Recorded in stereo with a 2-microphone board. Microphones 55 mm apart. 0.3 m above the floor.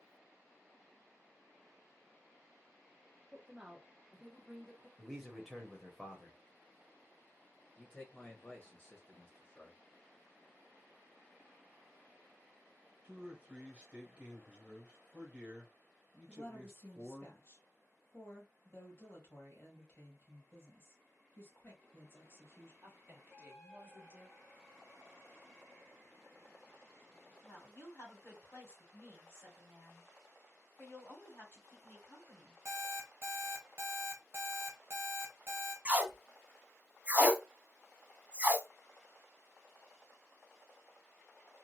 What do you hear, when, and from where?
3.3 s a woman speaking: 10° right (ahead or behind), 1.4 m
5.0 s a man speaking: centre (ahead or behind), 0.9 m
7.8 s a man speaking: 25° left (ahead or behind), 0.9 m
13.0 s a man speaking: 20° right (ahead or behind), 1.1 m
16.3 s a woman speaking: 45° left (ahead or behind), 1.2 m
22.8 s a woman speaking: 40° right (ahead or behind), 1.5 m
27.4 s a woman speaking: 50° left (ahead or behind), 1.9 m
32.6 s an alarm clock: 40° right (ahead or behind), 0.8 m
35.9 s tape being pulled: 25° right (ahead or behind), 0.5 m